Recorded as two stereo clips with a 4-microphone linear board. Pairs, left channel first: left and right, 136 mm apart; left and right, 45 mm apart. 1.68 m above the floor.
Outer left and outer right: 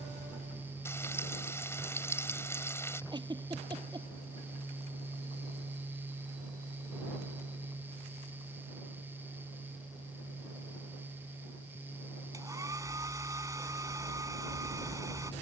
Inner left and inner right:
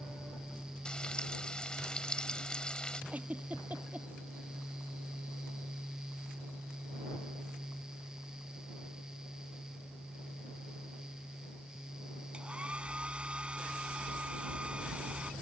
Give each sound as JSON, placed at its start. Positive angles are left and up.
{"t": 0.8, "sound": "frying", "side_deg": 20}
{"t": 3.1, "sound": "a giggle", "side_deg": -30}
{"t": 12.3, "sound": "a hair dryer", "side_deg": -25}